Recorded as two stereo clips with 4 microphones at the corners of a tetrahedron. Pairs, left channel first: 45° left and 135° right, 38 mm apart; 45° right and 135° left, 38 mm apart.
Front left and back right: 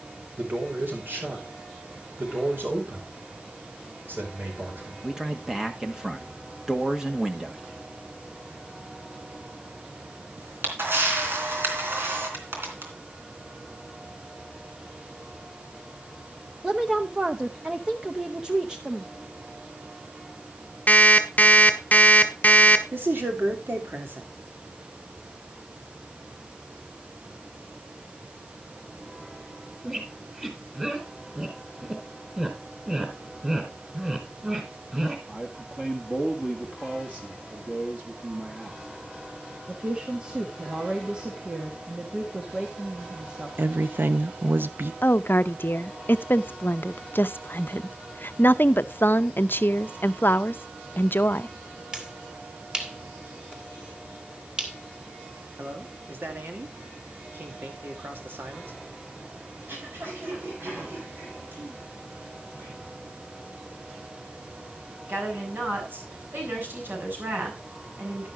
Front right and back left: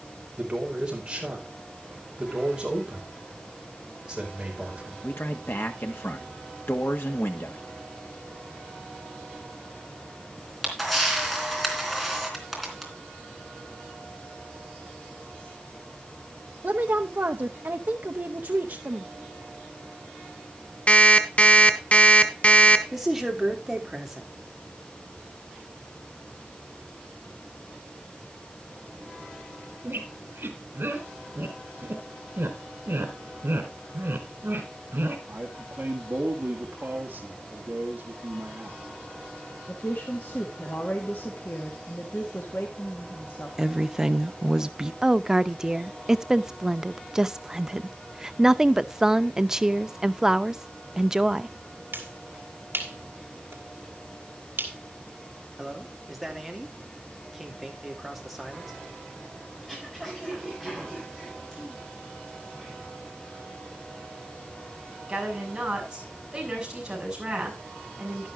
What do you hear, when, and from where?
0.4 s a man speaking: 160° right, 5 m
5.0 s a man speaking: 60° right, 1.6 m
10.4 s a camera shutter: 135° right, 3.5 m
16.6 s a woman speaking: 160° left, 0.7 m
20.9 s an alarm clock: 5° left, 1.7 m
22.9 s a woman speaking: 140° right, 3 m
29.8 s a squeak: 155° left, 3 m
35.3 s a man speaking: 170° left, 1.7 m
39.7 s a woman speaking: 70° right, 1.7 m
43.6 s a woman speaking: 150° right, 0.9 m
45.0 s a woman speaking: 60° left, 0.6 m
51.9 s a finger snap: 160° left, 2 m
55.6 s a man speaking: 135° right, 2.5 m
59.6 s throat clearing: 125° right, 7 m
65.1 s a woman speaking: 155° right, 6 m